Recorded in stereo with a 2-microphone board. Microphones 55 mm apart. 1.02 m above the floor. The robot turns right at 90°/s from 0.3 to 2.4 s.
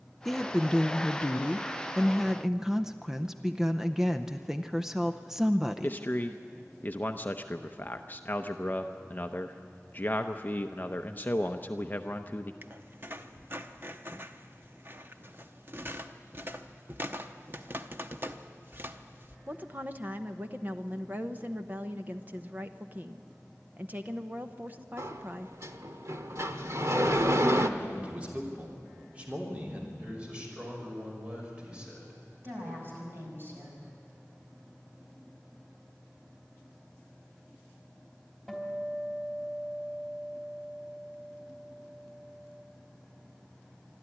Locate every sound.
0.2 s a woman speaking: 5° left (ahead or behind), 0.6 m; by 6.0 s 5° right (ahead or behind), 0.6 m
5.8 s a man speaking: 35° left (ahead or behind), 0.7 m
12.6 s a squeak: 40° right (ahead or behind), 0.8 m
19.5 s a woman speaking: 30° right (ahead or behind), 0.9 m
25.0 s a sliding door: 65° right (ahead or behind), 1.1 m
27.8 s a man speaking: 25° right (ahead or behind), 3 m
30.0 s a man speaking: 20° right (ahead or behind), 6 m
32.4 s a woman speaking: 45° right (ahead or behind), 6.5 m
38.5 s a guitar: centre (ahead or behind), 3 m